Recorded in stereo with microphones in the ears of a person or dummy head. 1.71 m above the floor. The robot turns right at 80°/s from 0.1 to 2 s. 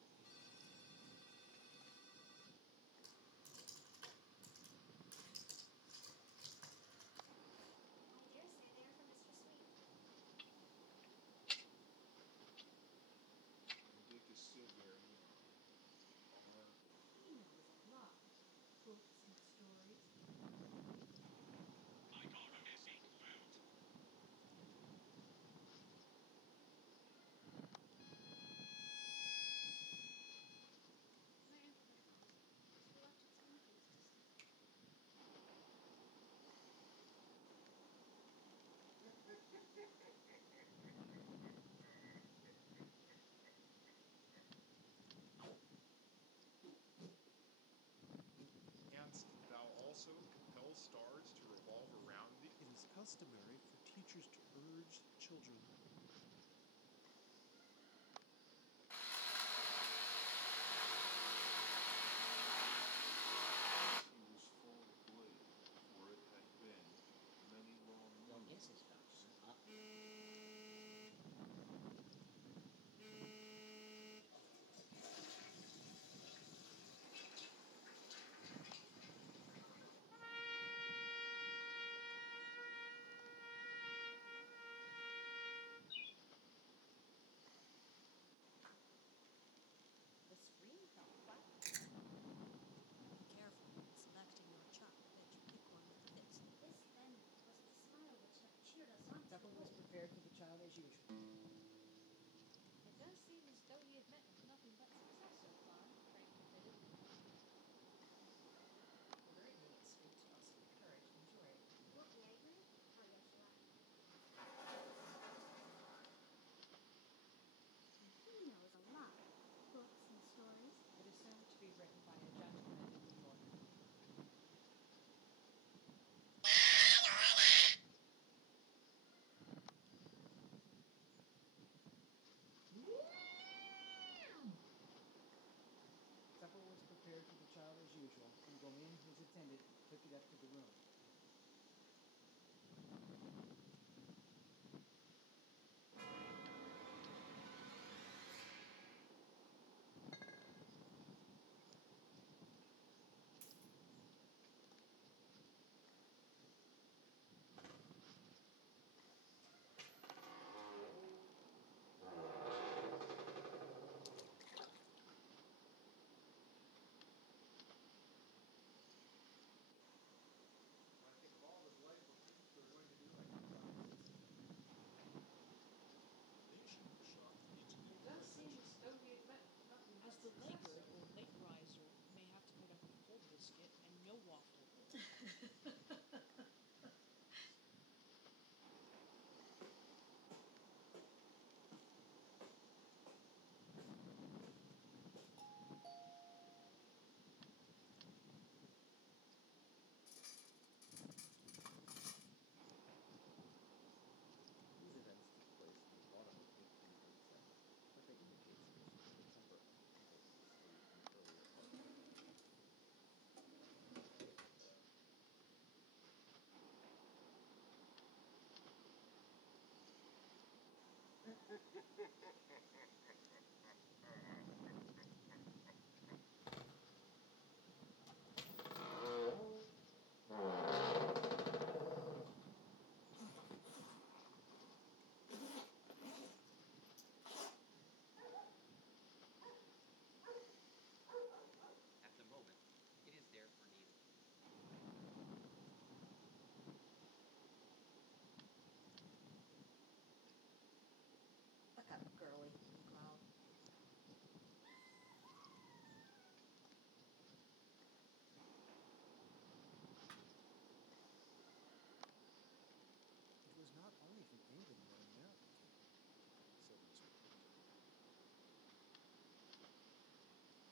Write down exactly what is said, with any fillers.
Canst thou also compel stars to revolve around thee? It is customary for teachers to urge children. He was full of blade, for it had been many long months. Yes, it's up. The screen fell flat. Be careful when selecting your chop that you pick one that fits. This, then, was the smile which had cheered us on. Supper was prepared for the child as usual. It does seem as though he had met with nothing but success so far, Frank admitted. The very name speaks to us of courage and joy. What, the angry? Oh, yes, you are. He knows a lot. Books and stories. It is soon to be written by a gentleman in New York. Supper was prepared for the child as usual, and Gomin, his attendant, took it up to the room. As the laborer or late riser may have to put up with cold biscuit and no waffle. At the moment, it is therefore needed. Look up, girly, he growled. It was not only from England that America came, said Mister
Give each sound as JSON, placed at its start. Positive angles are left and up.
{"t": 0.2, "sound": "a ringtone", "azimuth_deg": 95, "distance_m": 7.0}
{"t": 3.0, "sound": "typing on a keyboard", "side_deg": -30, "distance_m": 6.0}
{"t": 8.1, "sound": "a woman speaking", "side_deg": -45, "distance_m": 9.0}
{"t": 10.4, "sound": "ticking", "side_deg": 5, "distance_m": 1.2}
{"t": 13.9, "sound": "a man speaking", "side_deg": -45, "distance_m": 2.5}
{"t": 16.8, "sound": "a woman speaking", "side_deg": -60, "distance_m": 3.5}
{"t": 22.1, "sound": "whispering", "side_deg": -30, "distance_m": 0.9}
{"t": 28.0, "sound": "a violin", "side_deg": 55, "distance_m": 0.8}
{"t": 31.4, "sound": "a woman speaking", "side_deg": 60, "distance_m": 2.0}
{"t": 34.4, "sound": "a finger snap", "side_deg": -70, "distance_m": 2.0}
{"t": 39.0, "sound": "laughter", "side_deg": -45, "distance_m": 2.5}
{"t": 45.4, "sound": "tape being pulled", "side_deg": -35, "distance_m": 4.0}
{"t": 48.9, "sound": "a man speaking", "side_deg": -80, "distance_m": 1.4}
{"t": 52.6, "sound": "a man speaking", "side_deg": 50, "distance_m": 0.6}
{"t": 58.9, "sound": "sawing", "side_deg": 5, "distance_m": 0.8}
{"t": 64.1, "sound": "a man speaking", "side_deg": 10, "distance_m": 2.0}
{"t": 68.2, "sound": "a man speaking", "side_deg": -20, "distance_m": 1.5}
{"t": 69.6, "sound": "a phone buzzing", "side_deg": 0, "distance_m": 3.5}
{"t": 74.3, "sound": "a toilet flushing", "side_deg": 70, "distance_m": 1.5}
{"t": 80.1, "sound": "a trumpet", "side_deg": -5, "distance_m": 1.9}
{"t": 85.9, "sound": "a bird", "side_deg": 70, "distance_m": 1.0}
{"t": 88.6, "sound": "a clap", "side_deg": -45, "distance_m": 3.5}
{"t": 90.3, "sound": "a woman speaking", "side_deg": 20, "distance_m": 1.6}
{"t": 91.6, "sound": "chewing", "side_deg": -80, "distance_m": 1.5}
{"t": 93.2, "sound": "a woman speaking", "side_deg": 70, "distance_m": 0.6}
{"t": 96.6, "sound": "a woman speaking", "side_deg": -55, "distance_m": 10.0}
{"t": 99.3, "sound": "a man speaking", "side_deg": 15, "distance_m": 1.7}
{"t": 101.1, "sound": "a guitar", "side_deg": -50, "distance_m": 0.6}
{"t": 102.8, "sound": "a woman speaking", "side_deg": -25, "distance_m": 1.6}
{"t": 109.3, "sound": "a man speaking", "side_deg": -70, "distance_m": 7.5}
{"t": 111.8, "sound": "a woman speaking", "side_deg": 45, "distance_m": 1.5}
{"t": 113.9, "sound": "a sliding door", "side_deg": 10, "distance_m": 2.0}
{"t": 118.0, "sound": "a woman speaking", "side_deg": 60, "distance_m": 0.8}
{"t": 121.0, "sound": "a woman speaking", "side_deg": -5, "distance_m": 1.7}
{"t": 126.4, "sound": "a shout", "side_deg": -50, "distance_m": 0.7}
{"t": 132.7, "sound": "a scream", "side_deg": -80, "distance_m": 2.0}
{"t": 136.4, "sound": "a man speaking", "side_deg": 15, "distance_m": 1.5}
{"t": 145.9, "sound": "a chime", "side_deg": -60, "distance_m": 2.5}
{"t": 150.1, "sound": "a clink", "side_deg": 10, "distance_m": 1.2}
{"t": 153.4, "sound": "a dropped coin", "side_deg": -60, "distance_m": 4.5}
{"t": 157.5, "sound": "a door slam", "side_deg": -40, "distance_m": 4.0}
{"t": 164.1, "sound": "a splash", "side_deg": 60, "distance_m": 1.2}
{"t": 171.0, "sound": "a man speaking", "side_deg": -45, "distance_m": 4.0}
{"t": 176.4, "sound": "a man speaking", "side_deg": 80, "distance_m": 2.5}
{"t": 177.9, "sound": "a woman speaking", "side_deg": -35, "distance_m": 5.5}
{"t": 180.0, "sound": "a woman speaking", "side_deg": 35, "distance_m": 1.1}
{"t": 184.8, "sound": "a giggle", "side_deg": -25, "distance_m": 3.5}
{"t": 189.6, "sound": "footsteps", "side_deg": -50, "distance_m": 7.5}
{"t": 195.4, "sound": "a doorbell", "side_deg": -25, "distance_m": 3.5}
{"t": 200.1, "sound": "cutlery clinking", "side_deg": 50, "distance_m": 2.5}
{"t": 204.8, "sound": "a man speaking", "side_deg": 45, "distance_m": 0.6}
{"t": 211.2, "sound": "a drawer", "side_deg": -65, "distance_m": 2.0}
{"t": 214.6, "sound": "a cowbell", "side_deg": -55, "distance_m": 10.0}
{"t": 221.2, "sound": "laughter", "side_deg": 20, "distance_m": 0.9}
{"t": 226.4, "sound": "a door slam", "side_deg": 25, "distance_m": 1.5}
{"t": 233.2, "sound": "a zipper", "side_deg": 30, "distance_m": 1.9}
{"t": 238.2, "sound": "a dog barking", "side_deg": -70, "distance_m": 3.5}
{"t": 242.0, "sound": "a man speaking", "side_deg": 0, "distance_m": 1.9}
{"t": 251.8, "sound": "a woman speaking", "side_deg": -45, "distance_m": 2.5}
{"t": 254.6, "sound": "laughter", "side_deg": -40, "distance_m": 5.0}
{"t": 260.1, "sound": "a thud", "side_deg": -60, "distance_m": 1.9}
{"t": 263.4, "sound": "a man speaking", "side_deg": -65, "distance_m": 0.6}